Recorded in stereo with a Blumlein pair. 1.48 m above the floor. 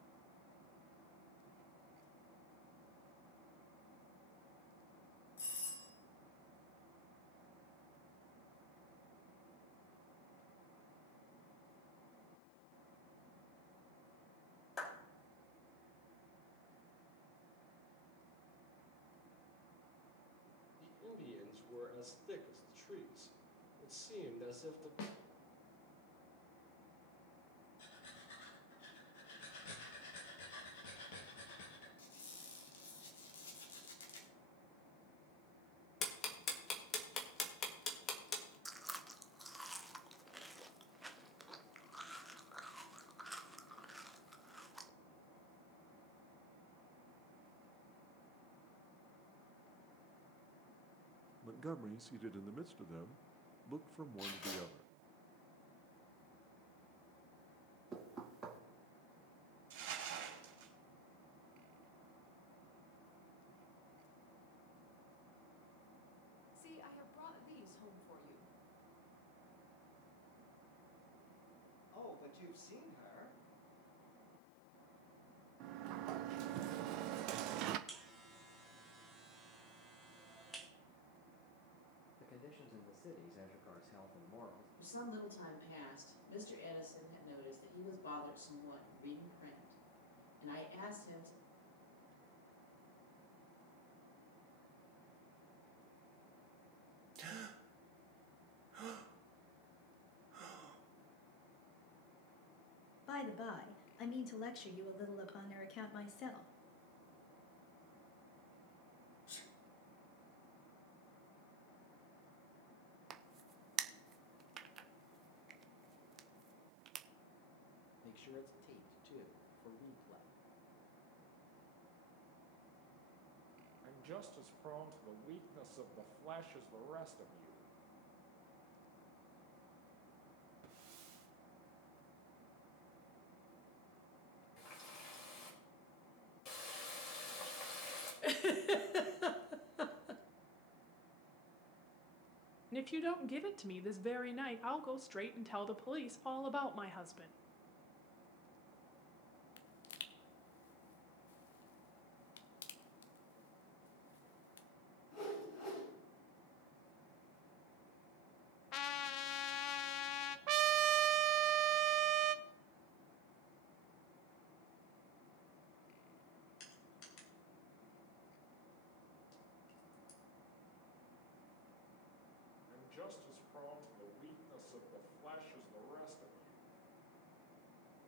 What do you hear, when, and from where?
5.4 s a doorbell: 60° left, 7.5 m
14.8 s a clap: 20° left, 5 m
20.8 s a man speaking: 10° left, 5 m
25.0 s a snare drum: 45° left, 2.5 m
27.8 s breathing: 50° left, 5 m
32.0 s a squeak: 60° left, 2 m
36.0 s ticking: 25° left, 1.9 m
38.6 s chewing: 5° right, 0.7 m
51.4 s a man speaking: 10° right, 0.6 m
54.2 s tape being pulled: 35° left, 6.5 m
57.9 s knocking: 20° right, 2 m
59.7 s crumpling: 50° right, 5 m
66.5 s a woman speaking: 50° left, 1.9 m
71.9 s a man speaking: 55° left, 2 m
75.6 s a sliding door: 40° right, 0.7 m
77.9 s a buzzer: 5° right, 1.9 m
82.2 s a man speaking: 30° left, 1.4 m
84.8 s a woman speaking: 65° left, 6 m
97.2 s a gasp: 30° right, 2.5 m
103.1 s a woman speaking: 35° left, 2 m
109.3 s a sneeze: 50° left, 4.5 m
113.1 s a crack: 25° right, 0.7 m
118.0 s a man speaking: 45° left, 1.7 m
123.8 s a man speaking: 35° right, 1.4 m
130.6 s a hiss: 45° right, 3.5 m
134.6 s a running tap: 30° left, 4.5 m
138.2 s a giggle: 15° left, 1.3 m
142.7 s a woman speaking: 5° left, 1.1 m
149.6 s a pop: 60° left, 0.7 m
155.1 s a whoosh: 30° left, 7.5 m
158.7 s a trumpet: 35° left, 0.7 m
160.5 s a trumpet: 40° right, 0.7 m
166.6 s crushing: 35° left, 3.5 m
172.7 s a man speaking: 25° left, 6 m